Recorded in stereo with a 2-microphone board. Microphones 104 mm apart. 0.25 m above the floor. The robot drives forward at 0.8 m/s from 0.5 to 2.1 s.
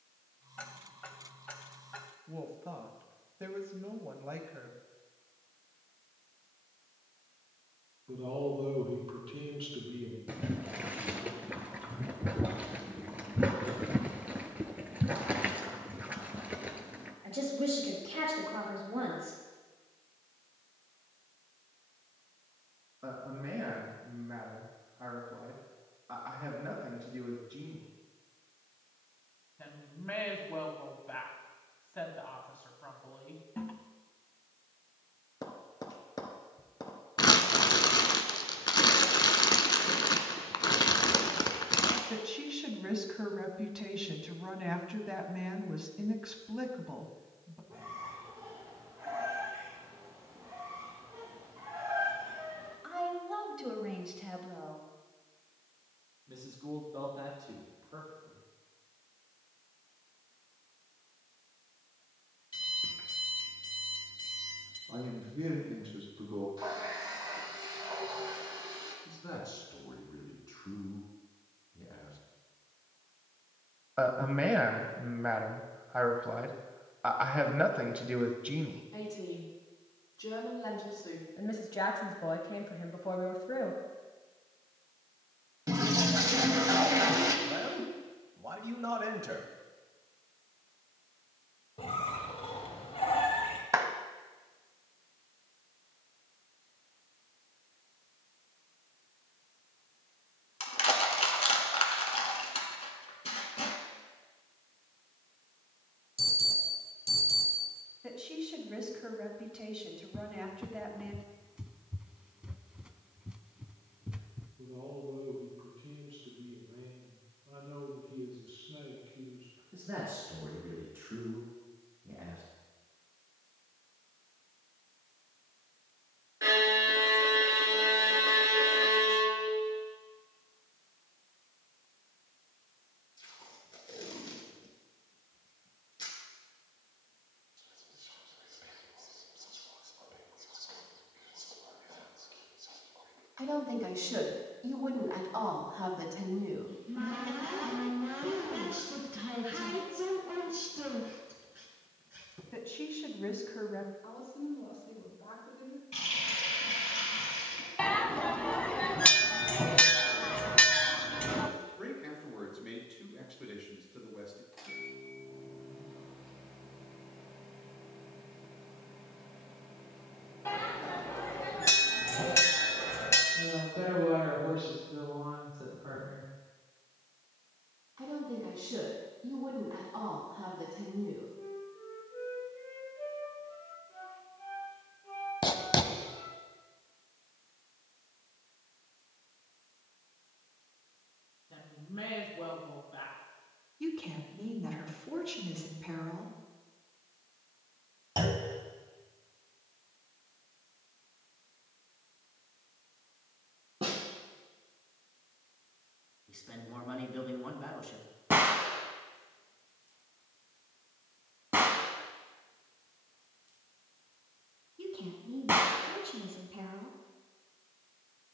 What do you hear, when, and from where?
0.6 s ticking: 15° left (ahead or behind), 1.1 m; by 2.1 s 10° left (ahead or behind), 1.4 m
2.3 s a woman speaking: 25° right (ahead or behind), 1.1 m
8.1 s a man speaking: 60° right (ahead or behind), 3 m
10.3 s boiling: 15° right (ahead or behind), 0.9 m
17.2 s a woman speaking: 75° right (ahead or behind), 4 m
23.0 s a man speaking: 35° right (ahead or behind), 3.5 m
29.6 s a woman speaking: 20° left (ahead or behind), 1.8 m
33.6 s a toilet flushing: 15° left (ahead or behind), 0.9 m
35.4 s tapping: 35° left (ahead or behind), 1.2 m
37.2 s crumpling: 40° left (ahead or behind), 0.6 m
42.1 s a woman speaking: 5° right (ahead or behind), 1.5 m
47.7 s a squeak: 30° right (ahead or behind), 3 m
52.8 s a woman speaking: 5° right (ahead or behind), 1.4 m
56.3 s a man speaking: 35° right (ahead or behind), 3 m
62.5 s an alarm clock: 50° left (ahead or behind), 2 m
64.9 s a man speaking: 65° right (ahead or behind), 3.5 m
66.6 s a running tap: 40° right (ahead or behind), 1.6 m
69.0 s a man speaking: 35° left (ahead or behind), 2.5 m
74.0 s a man speaking: 10° right (ahead or behind), 1.0 m
78.9 s a woman speaking: 35° left (ahead or behind), 3 m
81.4 s a woman speaking: 40° left (ahead or behind), 1.1 m
85.7 s a toilet flushing: 35° right (ahead or behind), 0.9 m
87.5 s a man speaking: 30° right (ahead or behind), 1.2 m
91.8 s a squeak: 60° left (ahead or behind), 2.5 m
93.7 s a clap: 30° right (ahead or behind), 0.9 m
100.6 s crushing: 70° left (ahead or behind), 1.3 m
106.2 s an alarm: 65° right (ahead or behind), 4 m
108.0 s a woman speaking: 10° right (ahead or behind), 1.7 m
110.1 s a cupboard door: 10° right (ahead or behind), 0.5 m
114.6 s a man speaking: 60° right (ahead or behind), 4 m
119.7 s a man speaking: 25° right (ahead or behind), 3 m
126.4 s a violin: 30° right (ahead or behind), 0.9 m
133.2 s tape being pulled: 45° left (ahead or behind), 2 m
137.6 s whispering: 40° right (ahead or behind), 1.5 m
143.4 s a woman speaking: 30° right (ahead or behind), 1.6 m
146.7 s a cupboard door: 20° right (ahead or behind), 2 m
152.5 s a woman speaking: 20° left (ahead or behind), 1.3 m
154.0 s a woman speaking: 55° left (ahead or behind), 3 m
155.9 s a running tap: 80° left, 3.5 m
157.8 s a bell: 10° left (ahead or behind), 0.6 m
161.8 s a man speaking: 5° right (ahead or behind), 4 m
164.5 s a microwave: centre (ahead or behind), 3.5 m
170.4 s a bell: 25° left (ahead or behind), 1.6 m
173.3 s a woman speaking: 55° right (ahead or behind), 3 m
178.0 s a woman speaking: 45° right (ahead or behind), 2 m
181.4 s a flute: 25° left (ahead or behind), 4 m
185.4 s writing: 45° left (ahead or behind), 0.6 m
191.5 s a woman speaking: 50° left (ahead or behind), 3 m
193.8 s a woman speaking: centre (ahead or behind), 2.5 m
198.2 s a clunk: 45° right (ahead or behind), 2 m
203.8 s a snare drum: 65° right (ahead or behind), 3 m
206.3 s a man speaking: 5° left (ahead or behind), 2 m
208.3 s a gunshot: 20° right (ahead or behind), 1.0 m
214.8 s a woman speaking: 60° right (ahead or behind), 2.5 m